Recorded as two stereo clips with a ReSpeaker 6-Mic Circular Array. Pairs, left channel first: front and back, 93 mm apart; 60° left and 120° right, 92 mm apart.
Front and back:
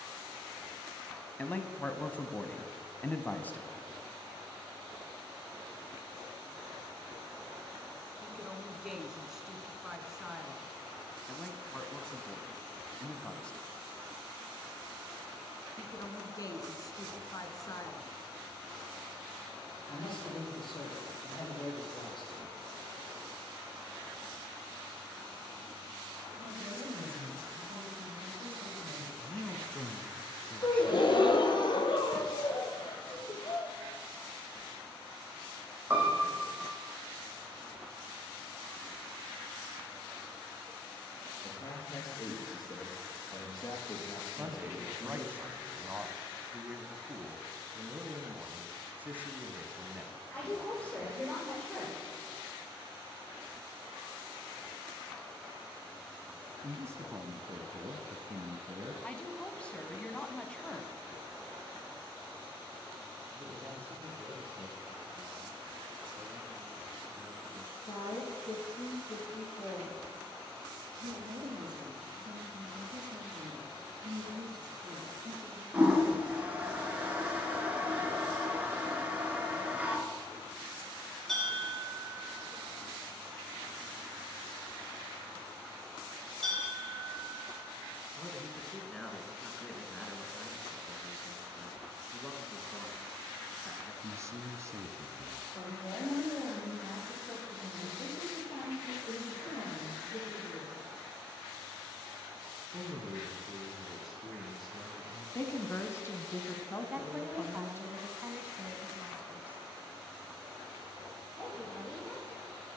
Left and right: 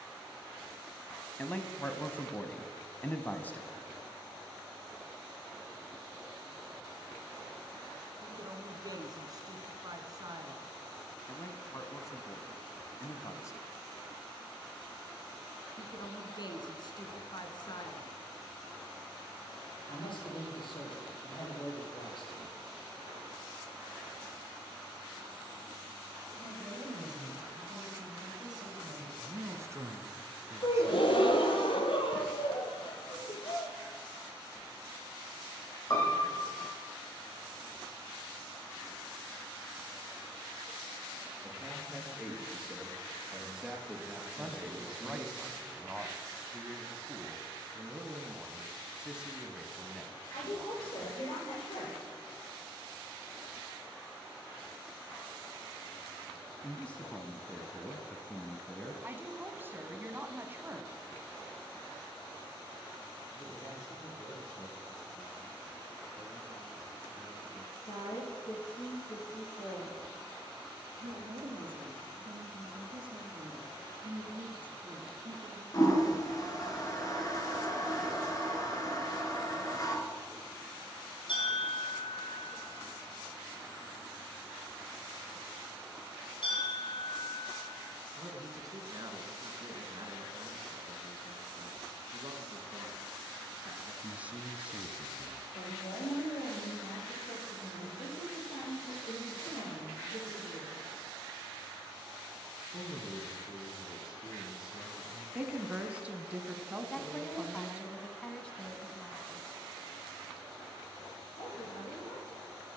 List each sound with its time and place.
1.4 s a man speaking: 25° left, 1.0 m
8.2 s a woman speaking: 95° right, 2 m
11.3 s a man speaking: 70° left, 1.1 m
15.8 s a woman speaking: 40° left, 1.8 m
19.9 s a man speaking: 30° left, 5 m
26.4 s a woman speaking: 165° right, 5 m
29.2 s a man speaking: 75° right, 1.6 m
30.6 s a gasp: 35° left, 1.5 m
35.9 s a piano: 110° left, 5 m
41.4 s a man speaking: 40° right, 4 m
44.2 s a man speaking: straight behind, 1.3 m
50.3 s a woman speaking: 75° left, 7.5 m
56.6 s a man speaking: 135° left, 1.4 m
59.0 s a woman speaking: 70° right, 1.5 m
63.3 s a man speaking: 110° left, 4.5 m
67.8 s a woman speaking: 35° left, 9 m
71.0 s a woman speaking: 145° right, 3 m
75.7 s a toilet flushing: 105° left, 2.5 m
81.3 s a bell: 85° left, 7 m
88.2 s a man speaking: 85° right, 2.5 m
94.0 s a man speaking: straight behind, 1.1 m
95.5 s a woman speaking: 50° left, 6 m
99.1 s a woman speaking: 35° left, 8.5 m
102.7 s a man speaking: 90° left, 2 m
105.3 s a woman speaking: 50° right, 1.4 m
106.8 s a woman speaking: 130° left, 1.6 m
111.4 s a woman speaking: 70° left, 7 m